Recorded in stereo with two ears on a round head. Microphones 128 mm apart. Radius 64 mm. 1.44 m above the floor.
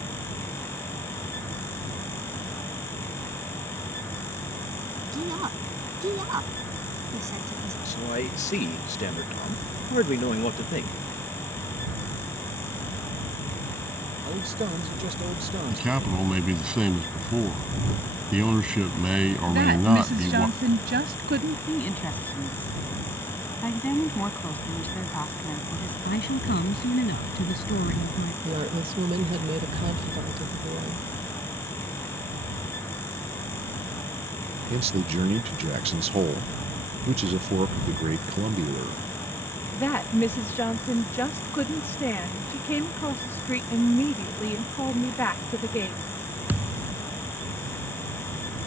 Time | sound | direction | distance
5.1 | a woman speaking | 25° right (ahead or behind) | ?
7.8 | a man speaking | 50° left (ahead or behind) | ?
14.2 | a man speaking | 40° right (ahead or behind) | ?
15.7 | a man speaking | 5° right (ahead or behind) | ?
19.5 | a woman speaking | 80° right | ?
21.7 | a woman speaking | 10° left (ahead or behind) | ?
26.1 | a woman speaking | 80° left | ?
28.4 | a woman speaking | 40° right (ahead or behind) | ?
34.7 | a man speaking | 45° right (ahead or behind) | ?
39.7 | a woman speaking | 15° left (ahead or behind) | ?
46.5 | a thud | 15° right (ahead or behind) | ?